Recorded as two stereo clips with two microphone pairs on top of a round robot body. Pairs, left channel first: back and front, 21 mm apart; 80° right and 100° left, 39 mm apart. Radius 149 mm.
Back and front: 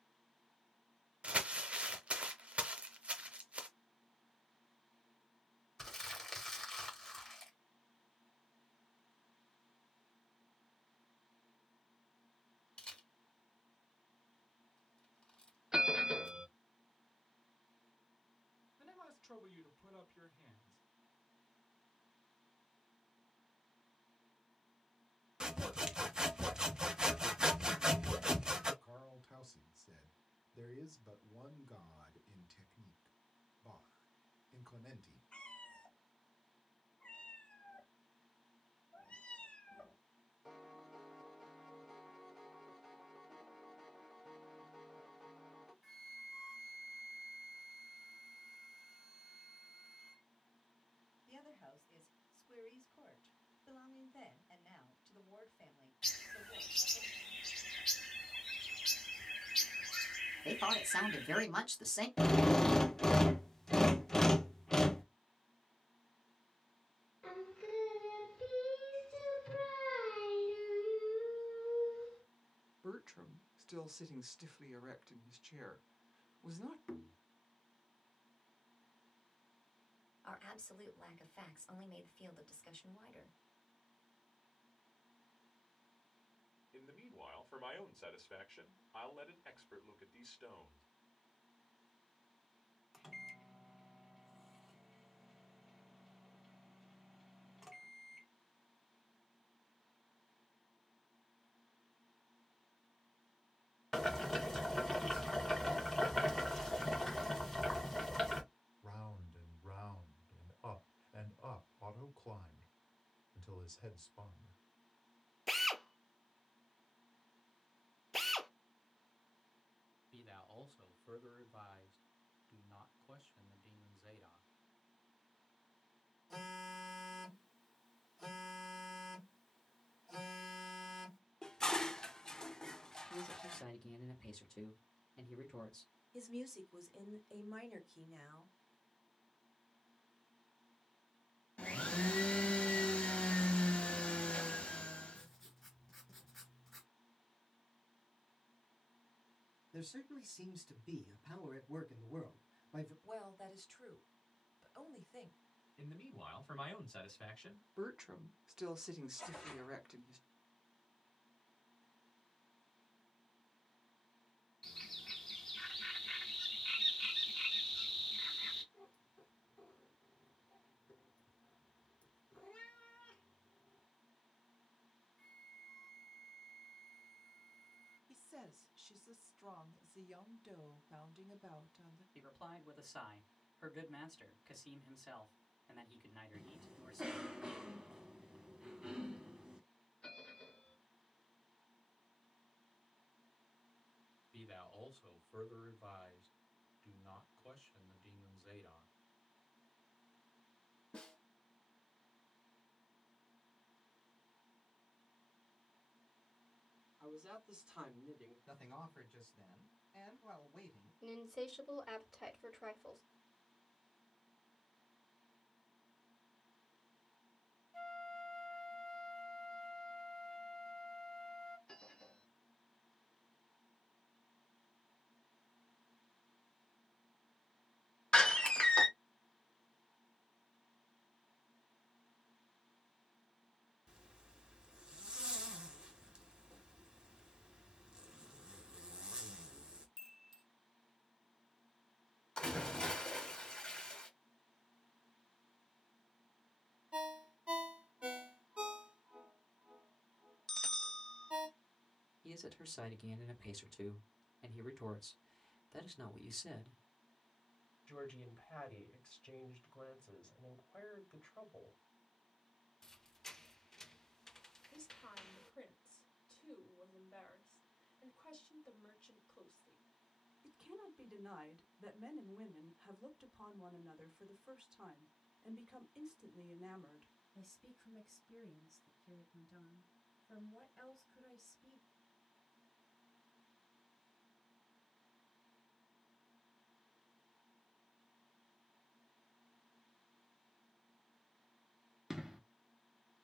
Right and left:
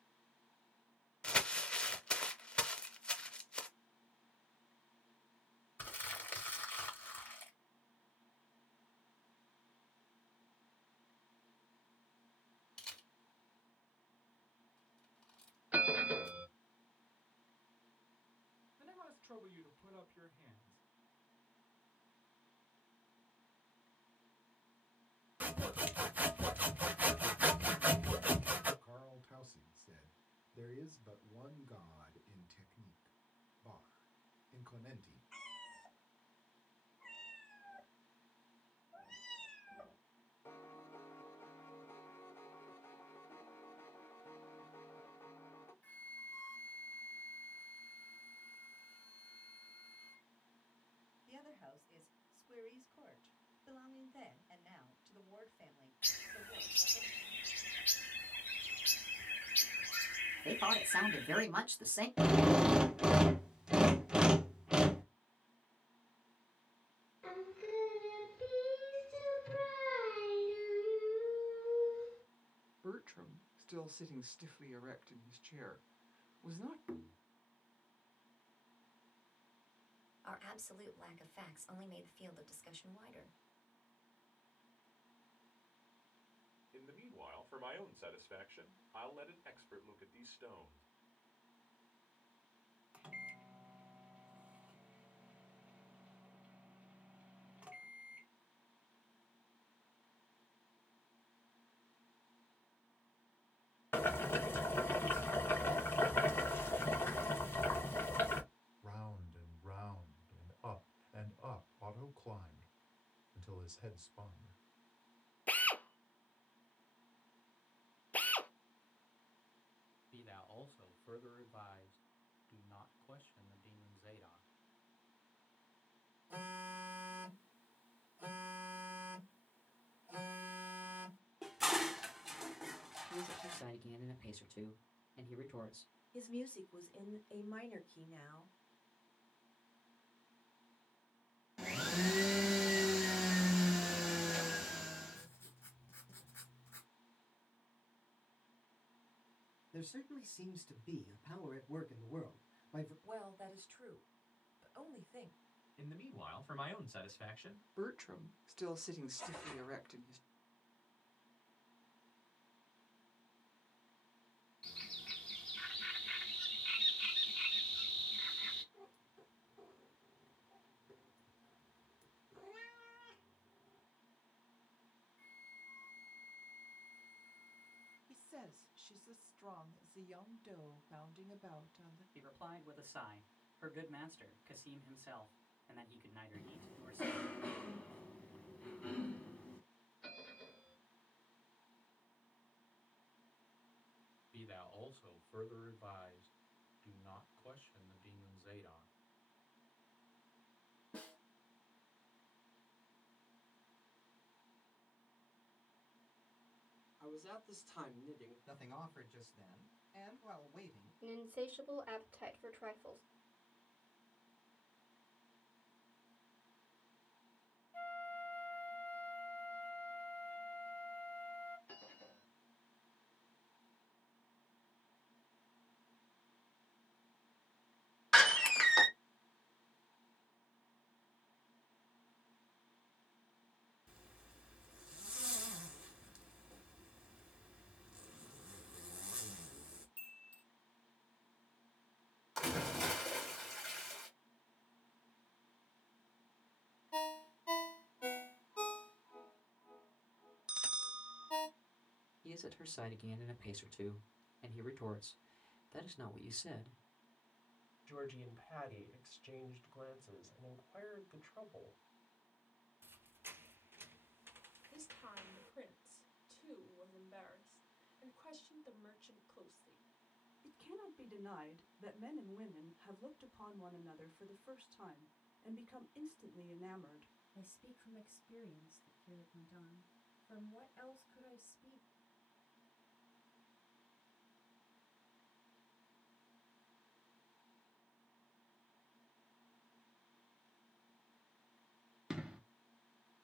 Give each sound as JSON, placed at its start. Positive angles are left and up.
{"t": 1.2, "sound": "crumpling", "azimuth_deg": -15, "distance_m": 0.6}
{"t": 5.8, "sound": "crumpling", "azimuth_deg": -115, "distance_m": 1.8}
{"t": 12.8, "sound": "a camera shutter", "azimuth_deg": -145, "distance_m": 2.0}
{"t": 15.7, "sound": "a bell", "azimuth_deg": 60, "distance_m": 0.6}
{"t": 18.8, "sound": "a man speaking", "azimuth_deg": 85, "distance_m": 1.7}
{"t": 25.4, "sound": "sawing", "azimuth_deg": 55, "distance_m": 0.8}
{"t": 28.8, "sound": "a man speaking", "azimuth_deg": 75, "distance_m": 1.6}
{"t": 35.3, "sound": "a cat meowing", "azimuth_deg": -155, "distance_m": 0.6}
{"t": 40.5, "sound": "a piano", "azimuth_deg": -95, "distance_m": 0.7}
{"t": 45.8, "sound": "a flute", "azimuth_deg": -95, "distance_m": 1.6}
{"t": 51.3, "sound": "a woman speaking", "azimuth_deg": 170, "distance_m": 1.6}
{"t": 56.0, "sound": "a bird", "azimuth_deg": -120, "distance_m": 1.3}
{"t": 60.5, "sound": "a woman speaking", "azimuth_deg": 120, "distance_m": 1.6}
{"t": 62.2, "sound": "a drill", "azimuth_deg": 150, "distance_m": 0.6}
{"t": 67.2, "sound": "singing", "azimuth_deg": -145, "distance_m": 2.0}
{"t": 72.8, "sound": "a woman speaking", "azimuth_deg": 70, "distance_m": 1.1}
{"t": 76.9, "sound": "knocking", "azimuth_deg": 145, "distance_m": 1.4}
{"t": 80.2, "sound": "a woman speaking", "azimuth_deg": -155, "distance_m": 2.0}
{"t": 86.7, "sound": "a man speaking", "azimuth_deg": 110, "distance_m": 1.4}
{"t": 92.9, "sound": "a microwave", "azimuth_deg": 90, "distance_m": 1.0}
{"t": 103.9, "sound": "boiling", "azimuth_deg": -100, "distance_m": 1.0}
{"t": 108.8, "sound": "a man speaking", "azimuth_deg": 160, "distance_m": 1.7}
{"t": 115.5, "sound": "a drill", "azimuth_deg": -105, "distance_m": 0.5}
{"t": 120.1, "sound": "a man speaking", "azimuth_deg": -80, "distance_m": 1.1}
{"t": 126.3, "sound": "a phone buzzing", "azimuth_deg": 100, "distance_m": 1.5}
{"t": 131.4, "sound": "dishes clattering", "azimuth_deg": 180, "distance_m": 0.6}
{"t": 133.1, "sound": "a man speaking", "azimuth_deg": -140, "distance_m": 1.3}
{"t": 136.1, "sound": "a woman speaking", "azimuth_deg": -75, "distance_m": 1.3}
{"t": 141.6, "sound": "a blender", "azimuth_deg": -175, "distance_m": 0.7}
{"t": 145.1, "sound": "writing", "azimuth_deg": -100, "distance_m": 1.8}
{"t": 149.7, "sound": "a man speaking", "azimuth_deg": -80, "distance_m": 1.6}
{"t": 153.0, "sound": "a woman speaking", "azimuth_deg": 95, "distance_m": 1.9}
{"t": 155.8, "sound": "a man speaking", "azimuth_deg": -140, "distance_m": 2.0}
{"t": 157.8, "sound": "a woman speaking", "azimuth_deg": 35, "distance_m": 1.2}
{"t": 159.2, "sound": "tearing paper", "azimuth_deg": -140, "distance_m": 1.8}
{"t": 164.6, "sound": "a bird", "azimuth_deg": -135, "distance_m": 1.7}
{"t": 168.7, "sound": "a cat meowing", "azimuth_deg": 175, "distance_m": 1.0}
{"t": 175.2, "sound": "a flute", "azimuth_deg": -110, "distance_m": 1.7}
{"t": 178.1, "sound": "a woman speaking", "azimuth_deg": 80, "distance_m": 1.0}
{"t": 182.2, "sound": "a man speaking", "azimuth_deg": 115, "distance_m": 1.7}
{"t": 186.3, "sound": "a cough", "azimuth_deg": -45, "distance_m": 1.3}
{"t": 190.0, "sound": "a bell", "azimuth_deg": -155, "distance_m": 1.6}
{"t": 194.3, "sound": "a man speaking", "azimuth_deg": -115, "distance_m": 2.0}
{"t": 200.9, "sound": "a snare drum", "azimuth_deg": -140, "distance_m": 0.9}
{"t": 207.0, "sound": "a man speaking", "azimuth_deg": 20, "distance_m": 1.7}
{"t": 208.5, "sound": "a man speaking", "azimuth_deg": -140, "distance_m": 2.5}
{"t": 211.0, "sound": "a woman speaking", "azimuth_deg": 95, "distance_m": 1.8}
{"t": 217.7, "sound": "a flute", "azimuth_deg": -120, "distance_m": 0.5}
{"t": 221.7, "sound": "a bell", "azimuth_deg": -125, "distance_m": 0.9}
{"t": 228.1, "sound": "a door slam", "azimuth_deg": -155, "distance_m": 1.2}
{"t": 233.9, "sound": "a zipper", "azimuth_deg": 40, "distance_m": 1.4}
{"t": 240.0, "sound": "a chime", "azimuth_deg": -110, "distance_m": 1.6}
{"t": 242.4, "sound": "a splash", "azimuth_deg": -160, "distance_m": 2.0}
{"t": 246.9, "sound": "a ringtone", "azimuth_deg": -25, "distance_m": 0.7}
{"t": 250.5, "sound": "a bell", "azimuth_deg": 145, "distance_m": 0.6}
{"t": 252.2, "sound": "a man speaking", "azimuth_deg": -120, "distance_m": 1.4}
{"t": 257.9, "sound": "a woman speaking", "azimuth_deg": -150, "distance_m": 2.0}
{"t": 262.8, "sound": "a squeak", "azimuth_deg": 115, "distance_m": 0.6}
{"t": 264.7, "sound": "a woman speaking", "azimuth_deg": -155, "distance_m": 2.0}
{"t": 270.4, "sound": "a woman speaking", "azimuth_deg": 55, "distance_m": 1.6}
{"t": 277.4, "sound": "a woman speaking", "azimuth_deg": -105, "distance_m": 2.0}
{"t": 292.1, "sound": "an explosion", "azimuth_deg": 55, "distance_m": 0.9}